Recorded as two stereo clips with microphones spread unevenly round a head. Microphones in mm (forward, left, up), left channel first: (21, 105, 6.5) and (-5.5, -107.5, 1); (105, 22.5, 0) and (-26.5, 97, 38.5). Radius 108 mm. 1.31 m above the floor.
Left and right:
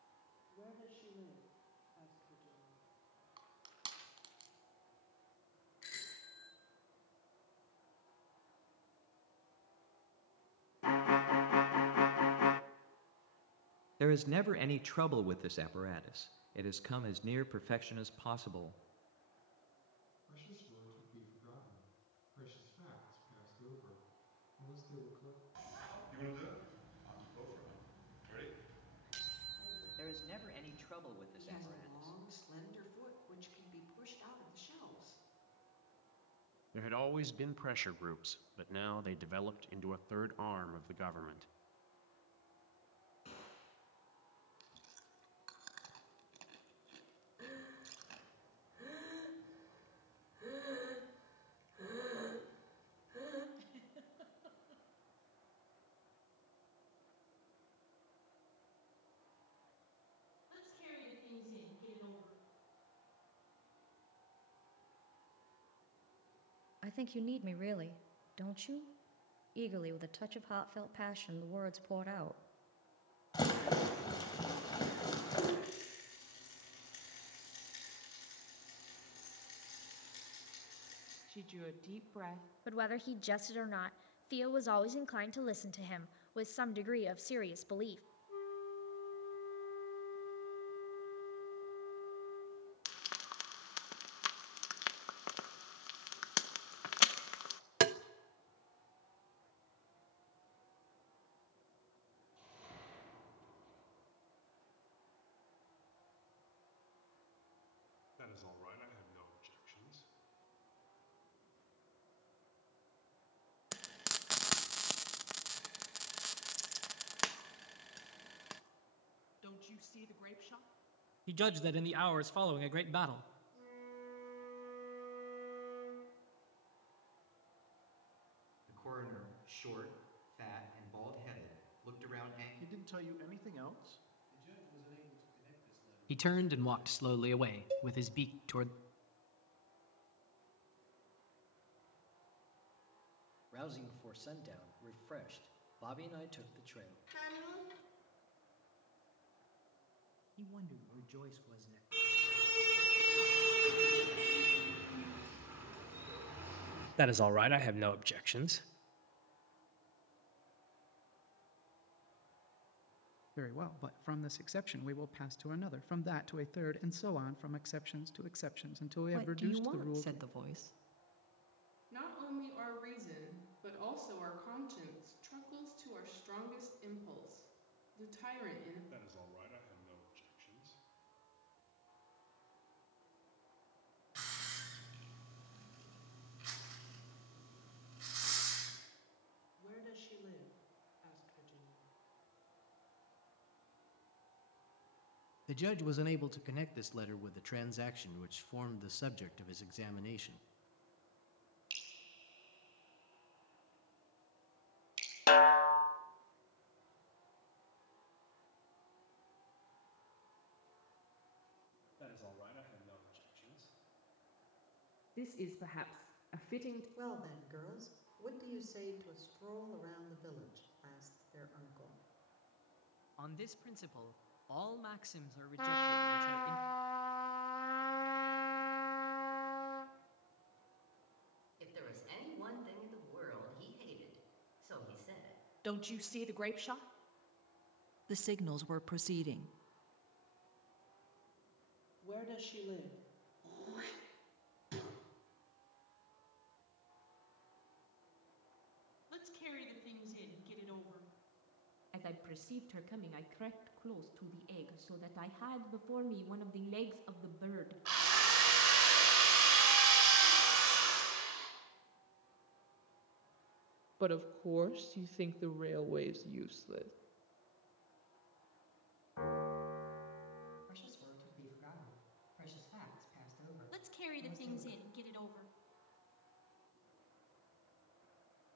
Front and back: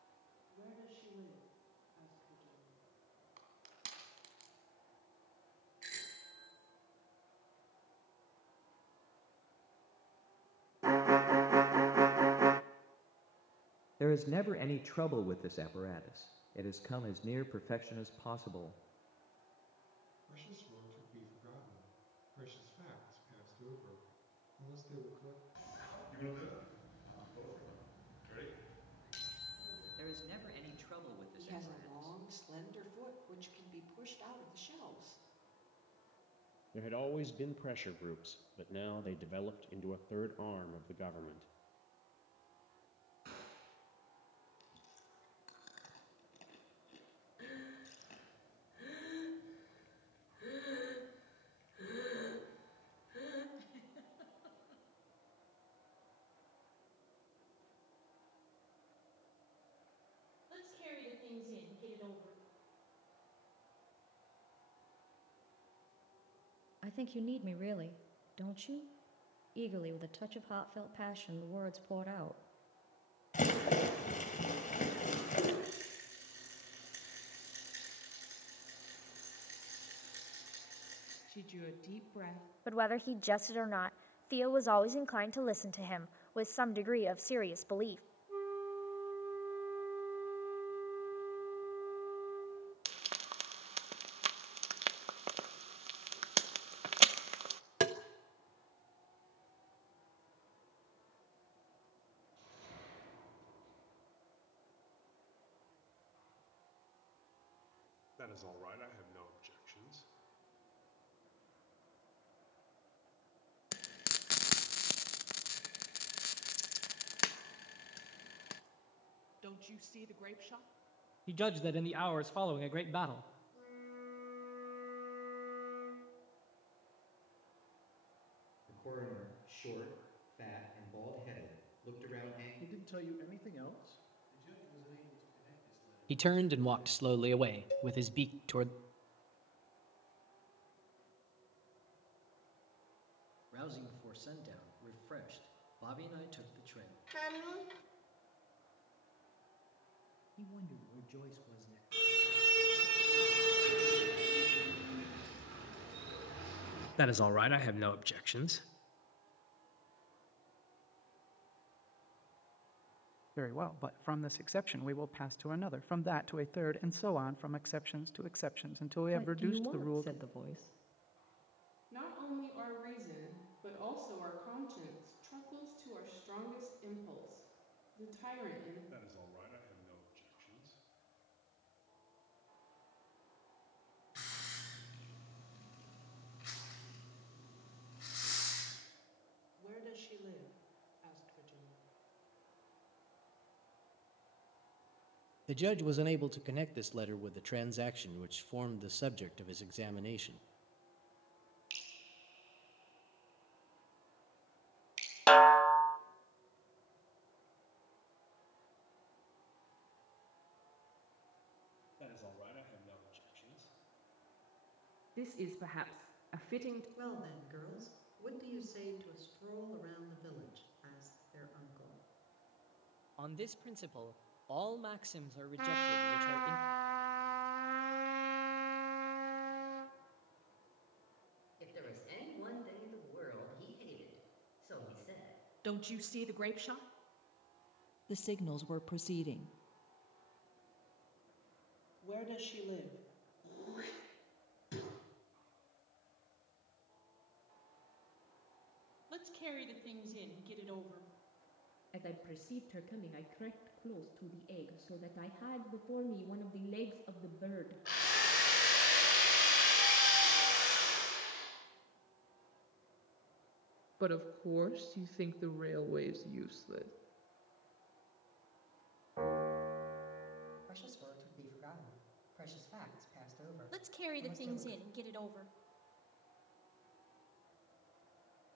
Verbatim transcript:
Where does she live? Asked Virginia. There is never any trouble with this apparatus. It has come as near perfection as possible. Precious work would be forgotten, precious facts passed over, unless they were collected. You will good? Both are on. Ready? There is never any trouble with this apparatus. He has a long, slender foot which can be pushed out of the shelves. There had always been pressure groups, but now they developed into a third arm of the government. Let's carry the things in and get it over. I think you need me, really, don't you? Eagerly, with a touch of heartfelt passion, the words poured out. She drew a deep breath. But whether he jested or not, Theo was always inclined to listen to him with some degree of serious belief. That is all right. I have no objections. Don't you see the grape shot? He judged that in the hours following a great battle. The coroner, short, fat, and bald-headed, looked around Hank. He didn't tell you anything else? The judge was unable to connect this letter. He turned and walked slowly away, with his beak toward... Rousing before sundown, refreshed, Bobby and I took the train. Honey? He wondered where Joyce was next. That is all right. I have no objections. Very well, but from this exception we will pass to another, from that to a third, and so on, from exceptions to exceptions, until we have what reduced do you want? The rule. Said the voice. Not only our reason, but also our conscience truckles to our strongest impulse. The tyrant in... That is all right. I have no objections. Where does she live? Asked Virginia. The judge was unable to connect this letter with the transaction which formed the subject of his examination. That is all right. I have no objections. This is perhaps a fitting... Well then, girls, what do you say to a stroll around the village? Asked their uncle. On this principle, all maxims are rejected which are in... If there was any one thing in the world he hated, so he said. Don't you see the grape shot? The signals were proceeding. Where does she live? Let's carry the things in and get it over. As I perceived her coming, I crept close to the egg, so that I had before me one of the legs of the bird. But of course, you think the railway is useless. Precious words would be forgotten. Precious facts passed over. Let's carry the things in and get it over.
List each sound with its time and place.
0.5 s a woman speaking: 165° left, 3 m
3.4 s crushing: 165° right, 2.5 m
5.8 s a bicycle bell: 120° left, 9 m
10.8 s a violin: 80° left, 0.6 m
14.0 s a man speaking: 95° right, 0.7 m
20.3 s a man speaking: 115° left, 9.5 m
25.6 s a bicycle bell: 65° right, 6 m
30.0 s a man speaking: 170° left, 3 m
31.4 s a woman speaking: 105° left, 4.5 m
36.7 s a man speaking: 95° right, 0.8 m
43.2 s a gunshot: 145° left, 4.5 m
44.6 s chewing: 90° right, 2 m
47.4 s breathing: 20° right, 2 m
53.6 s a giggle: 40° right, 3.5 m
60.5 s a woman speaking: 100° left, 6.5 m
66.8 s a woman speaking: 150° right, 0.9 m
73.3 s a rattle: 10° left, 3.5 m
75.6 s a rattle: 80° left, 9.5 m
81.3 s a woman speaking: 10° right, 2 m
82.7 s a woman speaking: 40° left, 0.5 m
88.3 s a flute: 65° left, 0.8 m
92.8 s frying: 110° left, 0.7 m
97.8 s tapping: 155° right, 0.5 m
102.4 s a whoosh: 175° left, 7.5 m
108.2 s a man speaking: 80° left, 3 m
113.7 s frying: 5° right, 0.7 m
119.4 s a woman speaking: 115° left, 1.9 m
121.3 s a man speaking: 100° right, 0.8 m
123.5 s a flute: 50° right, 8.5 m
128.7 s a man speaking: 85° right, 5 m
132.6 s a man speaking: 75° right, 2 m
134.3 s a man speaking: 40° right, 10 m
136.1 s a man speaking: 100° left, 0.8 m
137.7 s a cowbell: 30° right, 1.7 m
143.5 s a man speaking: 170° left, 2.5 m
147.1 s a child speaking: 60° left, 3 m
150.4 s a man speaking: 65° right, 1.7 m
151.9 s a car horn: straight behind, 7 m
157.0 s a man speaking: 45° right, 0.5 m
163.4 s a man speaking: 45° left, 0.6 m
169.1 s a woman speaking: 110° right, 1.0 m
171.9 s a woman speaking: 145° right, 4 m
178.9 s a man speaking: 155° right, 3.5 m
184.2 s a hiss: 70° right, 6 m
189.6 s a woman speaking: 120° left, 5 m
195.5 s a man speaking: 95° left, 0.7 m
201.7 s dripping: 170° right, 4.5 m
205.3 s a snare drum: 70° left, 0.8 m
212.0 s a man speaking: 15° left, 3.5 m
215.2 s a woman speaking: 135° left, 1.2 m
217.0 s a woman speaking: 175° right, 3.5 m
223.2 s a man speaking: 90° left, 0.9 m
225.6 s a trumpet: 155° left, 1.5 m
231.6 s a woman speaking: 70° right, 6 m
235.6 s a woman speaking: 175° left, 1.6 m
238.1 s a woman speaking: 70° right, 0.6 m
242.0 s a woman speaking: 15° left, 4 m
243.4 s throat clearing: 55° right, 5.5 m
249.1 s a woman speaking: 90° left, 3.5 m
251.9 s a woman speaking: 85° right, 1.6 m
257.9 s a drill: 80° right, 6.5 m
264.0 s a woman speaking: 160° right, 1.0 m
269.2 s a piano: 105° left, 6.5 m
270.7 s a man speaking: 85° left, 6.5 m
273.7 s a woman speaking: 85° left, 2 m